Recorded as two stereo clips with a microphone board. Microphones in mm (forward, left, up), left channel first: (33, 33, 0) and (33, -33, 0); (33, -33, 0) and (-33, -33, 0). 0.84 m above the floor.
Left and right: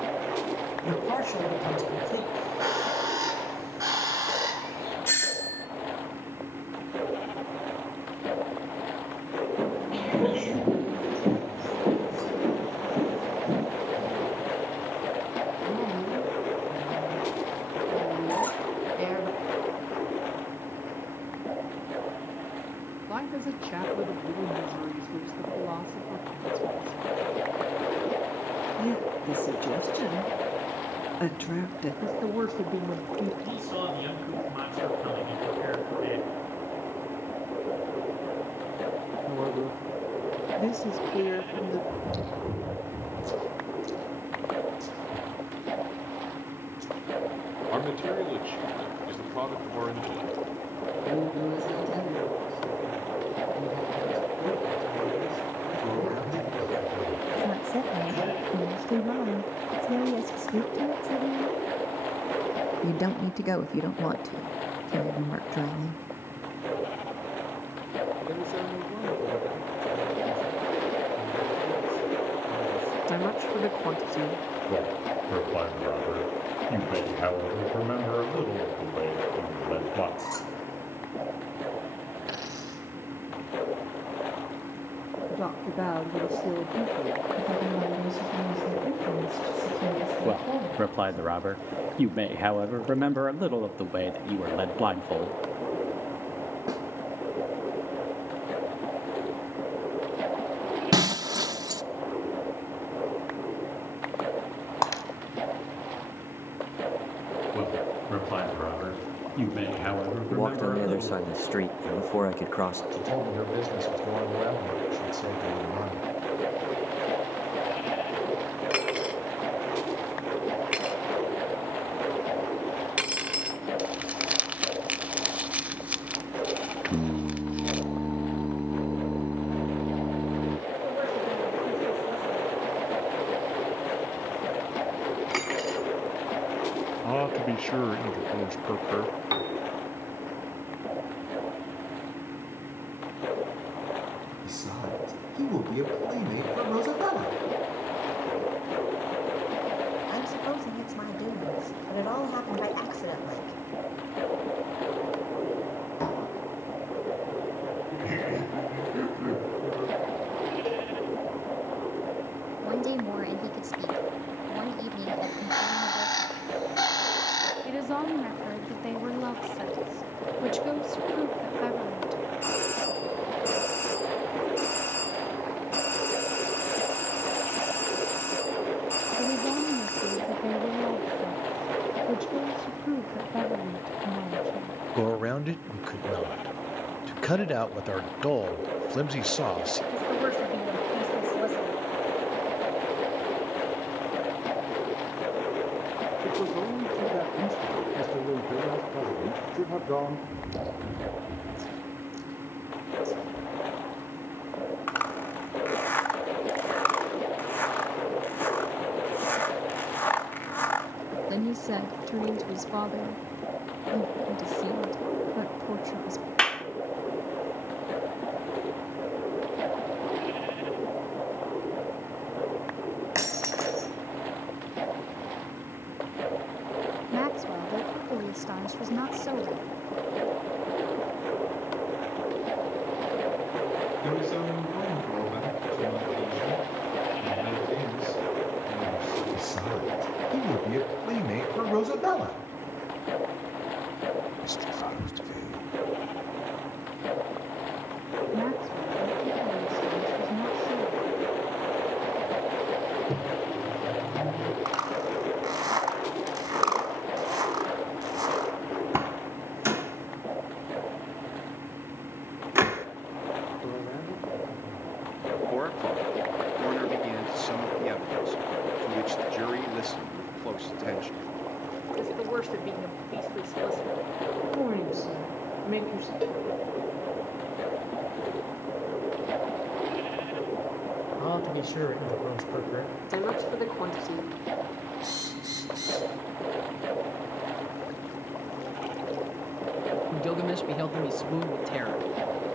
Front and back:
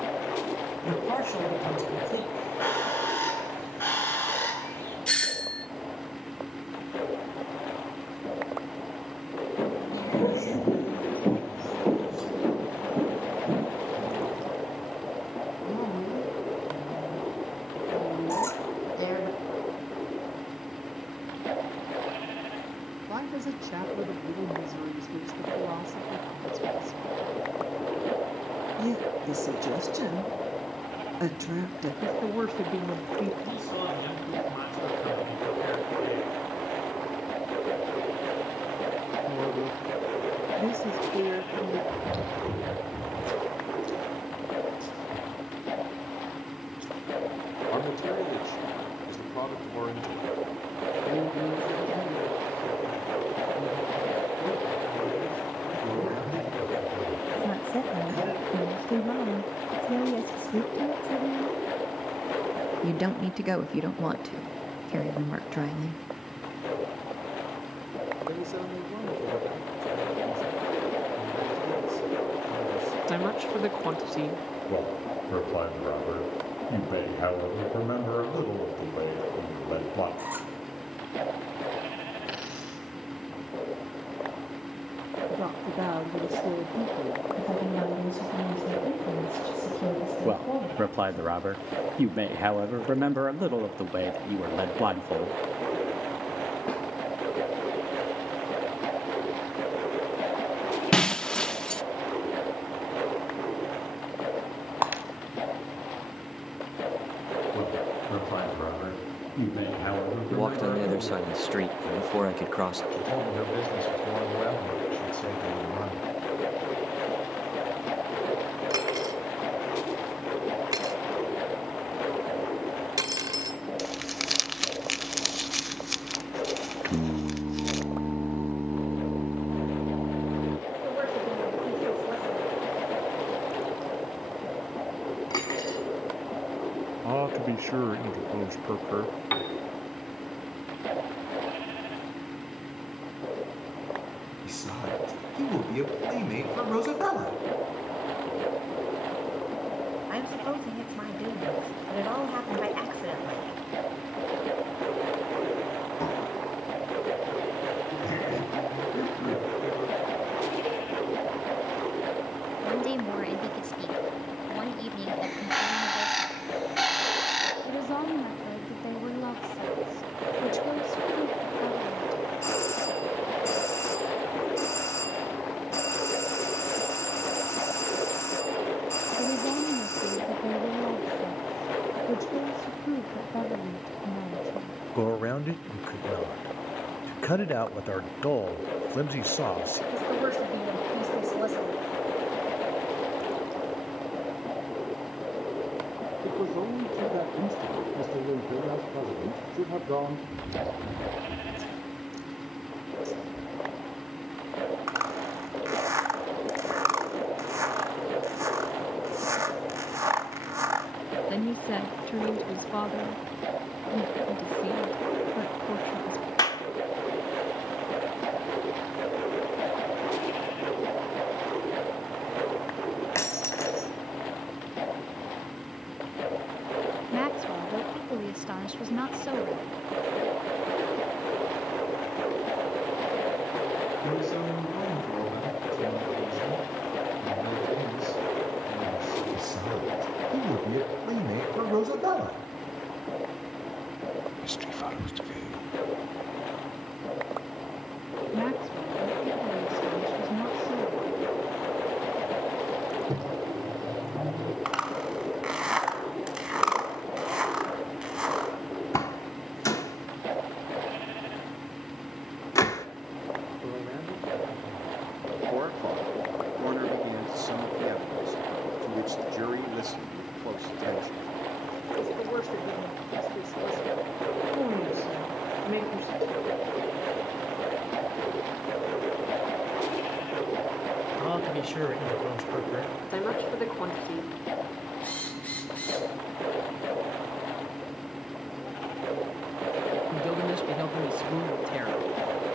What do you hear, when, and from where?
0.8 s a man speaking: 50° left, 6 m; by 2.2 s 45° left, 4 m
2.3 s a bird: 55° right, 8.5 m
5.1 s a doorbell: 65° left, 1.4 m
9.6 s footsteps: 10° left, 1.7 m; by 14.5 s 125° right, 3.5 m
15.6 s a woman speaking: 20° right, 9 m
18.3 s a squeak: 30° left, 0.7 m
23.1 s a woman speaking: 155° right, 1.2 m
28.8 s a woman speaking: 150° left, 1.4 m
32.0 s a woman speaking: 100° right, 1.3 m
33.4 s a man speaking: 40° right, 10 m
39.3 s a man speaking: 125° right, 1.9 m
40.6 s a woman speaking: 130° left, 2.0 m
41.9 s chewing: 110° right, 7.5 m
47.7 s a man speaking: 25° right, 2.5 m
51.0 s a man speaking: 70° right, 8 m
55.8 s a man speaking: 125° right, 7.5 m
57.4 s a woman speaking: 60° right, 1.2 m
62.8 s a woman speaking: 100° left, 0.8 m
68.3 s a man speaking: 145° right, 1.9 m
73.1 s a woman speaking: 95° left, 1.0 m
74.7 s a man speaking: 25° left, 5.5 m
80.2 s a squeak: 120° left, 1.8 m
82.3 s a dropped coin: 110° right, 8 m
85.3 s a woman speaking: 160° left, 1.4 m
87.4 s a woman speaking: 60° right, 6 m
90.2 s a man speaking: 140° right, 1.2 m
96.7 s a snare drum: 70° right, 2.5 m
100.9 s breaking glass: 80° right, 0.5 m
104.8 s breaking glass: 120° left, 1.4 m
107.5 s a man speaking: 10° left, 8 m
110.3 s a man speaking: 95° left, 1.2 m
112.9 s a man speaking: 75° right, 4 m
118.7 s cutlery clinking: 160° right, 1.9 m
123.8 s crumpling: 95° right, 0.6 m
126.8 s singing: 150° right, 1.0 m
130.7 s a woman speaking: 110° right, 3.5 m
135.3 s cutlery clinking: straight ahead, 4.5 m
137.0 s a man speaking: 165° left, 0.7 m
139.3 s a piano: 65° right, 2.5 m
144.4 s a man speaking: 90° right, 7.5 m
150.1 s a woman speaking: 110° left, 3.5 m
156.0 s dishes clattering: 45° left, 3.5 m
157.9 s laughter: 30° right, 9.5 m
160.7 s a cowbell: 110° left, 3 m
162.6 s a woman speaking: 75° right, 1.3 m
165.2 s a bird: 90° left, 2 m
167.7 s a woman speaking: 10° right, 1.3 m
172.4 s a doorbell: 40° left, 1.6 m
179.2 s a woman speaking: 15° right, 1.2 m
184.9 s a man speaking: 15° left, 0.8 m
189.9 s a woman speaking: 145° right, 5.5 m
196.2 s a man speaking: 175° right, 1.5 m
200.3 s chewing: 135° right, 6.5 m
204.9 s a zipper: 145° left, 1.7 m
211.3 s a woman speaking: 65° right, 0.9 m
216.4 s a clap: 15° left, 1.4 m
223.2 s breaking glass: 50° right, 3.5 m
227.1 s a woman speaking: 110° right, 0.6 m
234.0 s a man speaking: 20° left, 8.5 m
239.3 s a man speaking: 175° right, 3 m
244.4 s whispering: 80° left, 0.8 m
248.3 s a woman speaking: 100° right, 2 m
253.1 s a microwave: 175° right, 1.5 m
254.7 s a zipper: 105° right, 3.5 m
258.9 s a door slam: 40° right, 1.2 m
263.6 s a man speaking: 115° left, 2 m
265.4 s a man speaking: 175° left, 1.6 m
272.0 s a woman speaking: 10° right, 2.5 m
274.4 s a woman speaking: 130° right, 3.5 m
276.2 s a cowbell: 160° right, 1.5 m
281.2 s a man speaking: 95° left, 3.5 m
283.1 s a woman speaking: 65° left, 3.5 m
285.0 s a drill: 70° right, 8 m
290.1 s a man speaking: 150° left, 0.9 m